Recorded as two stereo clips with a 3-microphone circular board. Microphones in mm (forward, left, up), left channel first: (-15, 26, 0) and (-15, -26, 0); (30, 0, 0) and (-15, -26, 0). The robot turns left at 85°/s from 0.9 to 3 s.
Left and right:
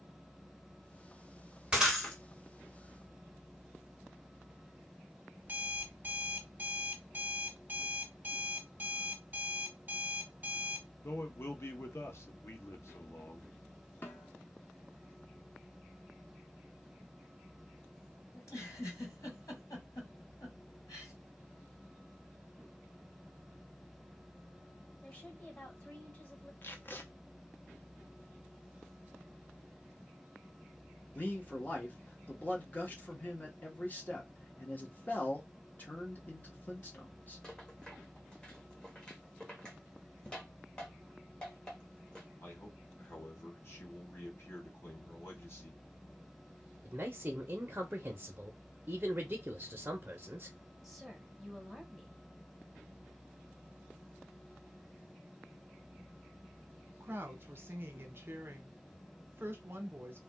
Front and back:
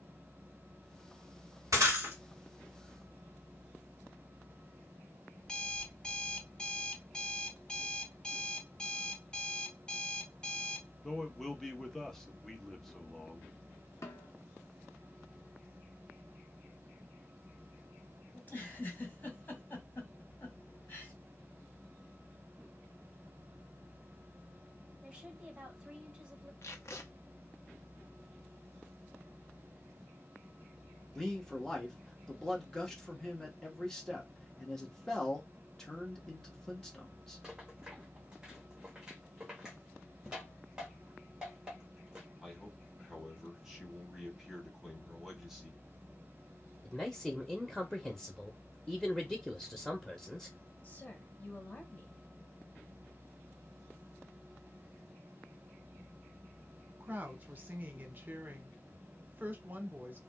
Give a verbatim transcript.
Though it will be with us if we live so long. There should be about three inches of liquid. Fleeing for life, the blood gushed from him at every step, and as it fell, turned into flintstones. I hope, however, she will reappear to claim her legacy. It may seem incomprehensible, even ridiculous to some persons. Sir, you alarm me. Crowds were singing and cheering. First one voice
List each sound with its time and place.
1.7 s breaking glass: 160° right, 1.4 m; by 2.2 s 160° left, 1.4 m
5.4 s an alarm clock: 45° right, 0.5 m
11.0 s a man speaking: 115° left, 0.7 m
14.0 s a snare drum: 50° left, 0.7 m
18.3 s a giggle: 85° left, 1.7 m
25.0 s a woman speaking: 140° left, 1.2 m
26.6 s tape being pulled: 50° left, 0.6 m
31.1 s a man speaking: 105° left, 1.0 m
37.4 s a rattle: 145° left, 1.0 m
42.4 s a man speaking: 125° left, 1.2 m
46.9 s a man speaking: 50° right, 0.6 m
50.8 s a woman speaking: straight ahead, 0.9 m
57.0 s a woman speaking: 105° right, 0.8 m